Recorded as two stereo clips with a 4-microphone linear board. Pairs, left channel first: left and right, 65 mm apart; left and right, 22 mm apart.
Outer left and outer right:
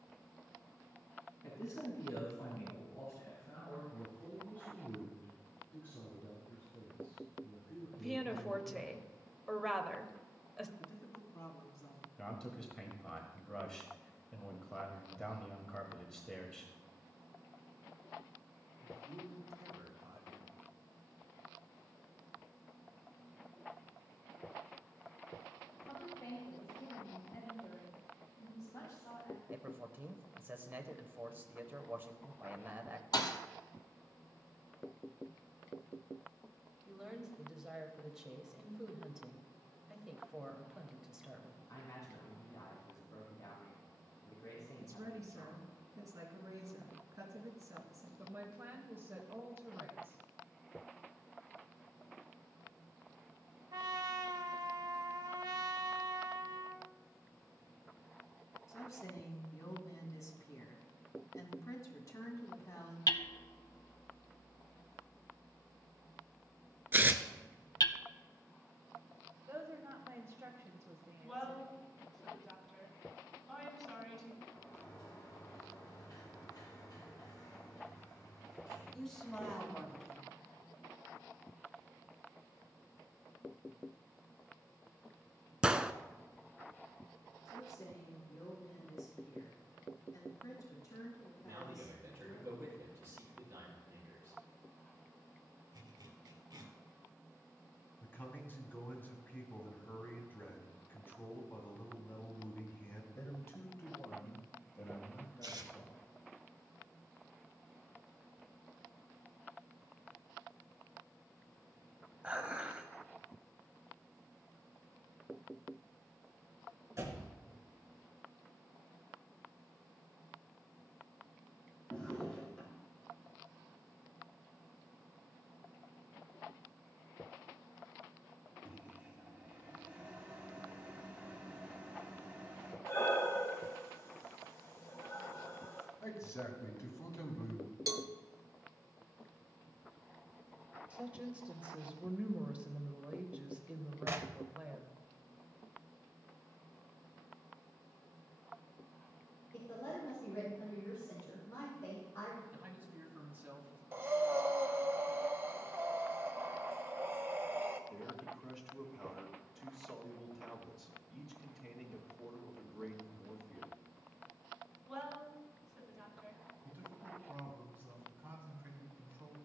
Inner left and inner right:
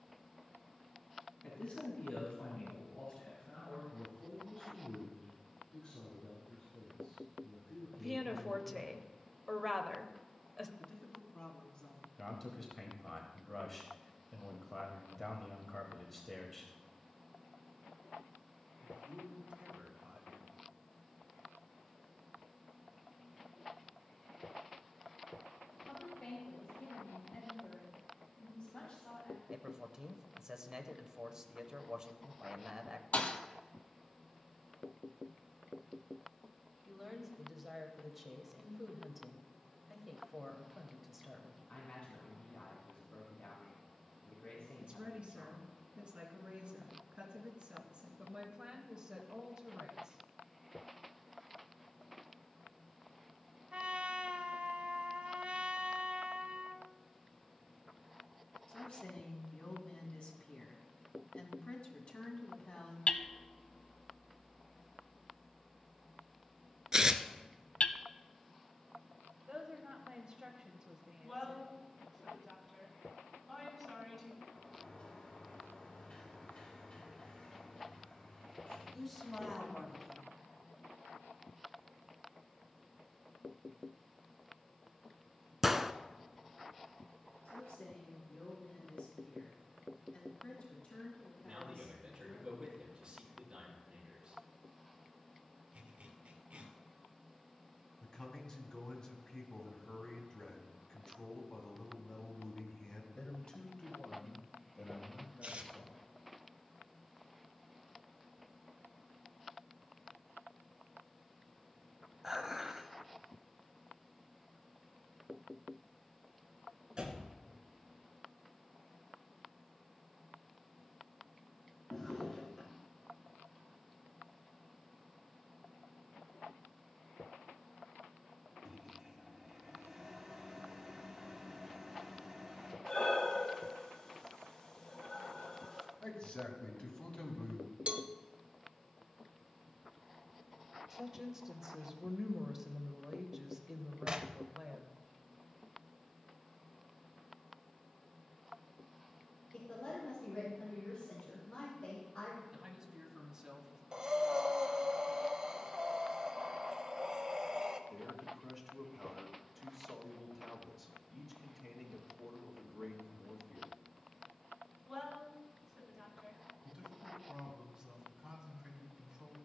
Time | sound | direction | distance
1.4 | a man speaking | 55° left (ahead or behind) | 2.5 m
3.9 | a man speaking | 30° left (ahead or behind) | 4 m
7.9 | a woman speaking | centre (ahead or behind) | 0.9 m
10.8 | a man speaking | 55° left (ahead or behind) | 3 m
12.2 | a man speaking | 10° left (ahead or behind) | 1.2 m
18.8 | a man speaking | 65° right (ahead or behind) | 2.5 m
25.7 | a woman speaking | 50° left (ahead or behind) | 3 m
29.5 | a man speaking | 30° right (ahead or behind) | 1.0 m
33.1 | a thud | 80° left | 1.0 m
36.9 | a woman speaking | 10° right (ahead or behind) | 1.2 m
41.7 | a man speaking | 65° left (ahead or behind) | 3 m
44.8 | a woman speaking | 55° right (ahead or behind) | 3 m
48.2 | a woman speaking | 30° right (ahead or behind) | 1.4 m
53.7 | a trumpet | 75° right (ahead or behind) | 0.7 m
58.7 | a woman speaking | 55° left (ahead or behind) | 2.5 m
63.1 | hammering | 70° left (ahead or behind) | 0.6 m
66.9 | tearing paper | 30° right (ahead or behind) | 0.7 m
69.5 | a woman speaking | 40° right (ahead or behind) | 1.3 m
71.2 | a woman speaking | centre (ahead or behind) | 3.5 m
74.5 | a sliding door | 65° left (ahead or behind) | 5.5 m
78.9 | a woman speaking | 5° left (ahead or behind) | 3 m
85.6 | a gunshot | 15° right (ahead or behind) | 0.5 m
87.5 | a woman speaking | 60° left (ahead or behind) | 4 m
91.4 | a man speaking | 35° right (ahead or behind) | 5.5 m
95.7 | a zipper | 85° right | 1.9 m
98.0 | a man speaking | 30° left (ahead or behind) | 3 m
103.1 | a man speaking | 45° left (ahead or behind) | 1.8 m
105.4 | tearing paper | 85° right | 1.3 m
112.2 | dishes clattering | 20° right (ahead or behind) | 1.1 m
117.0 | a door slam | 45° right (ahead or behind) | 3 m
121.9 | a drawer | 10° left (ahead or behind) | 3 m
128.7 | a microwave | 20° right (ahead or behind) | 2 m
132.8 | breathing | 45° left (ahead or behind) | 3.5 m
136.0 | a man speaking | 50° left (ahead or behind) | 2.5 m
137.9 | a cowbell | 65° right (ahead or behind) | 0.7 m
140.9 | a woman speaking | 20° right (ahead or behind) | 1.2 m
144.1 | knocking | 40° right (ahead or behind) | 0.7 m
149.5 | a woman speaking | 40° left (ahead or behind) | 4 m
152.5 | a man speaking | 30° right (ahead or behind) | 2 m
153.9 | breathing | 35° right (ahead or behind) | 0.9 m
157.9 | a man speaking | 5° left (ahead or behind) | 1.4 m
164.8 | a woman speaking | 5° right (ahead or behind) | 3.5 m
166.6 | a man speaking | 30° right (ahead or behind) | 3 m